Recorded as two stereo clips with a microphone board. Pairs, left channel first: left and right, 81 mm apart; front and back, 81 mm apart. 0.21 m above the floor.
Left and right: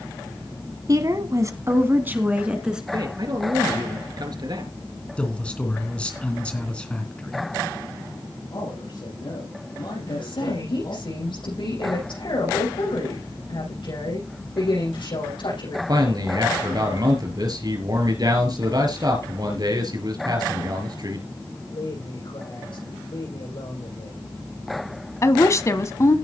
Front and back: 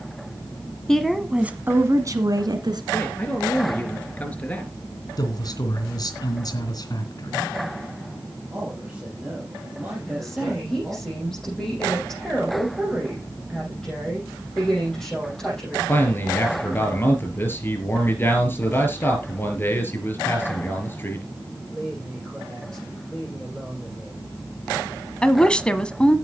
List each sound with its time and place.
0.9 s a woman speaking: 80° right, 1.7 m; by 2.8 s 170° right, 2.5 m
2.9 s a man speaking: 70° right, 3 m
5.2 s a man speaking: 15° left, 2.5 m
8.5 s a man speaking: 105° left, 5.5 m
10.1 s a woman speaking: 85° left, 8 m
15.9 s a man speaking: 60° right, 4 m
21.7 s a man speaking: 85° left, 9 m
25.2 s a woman speaking: 70° left, 1.2 m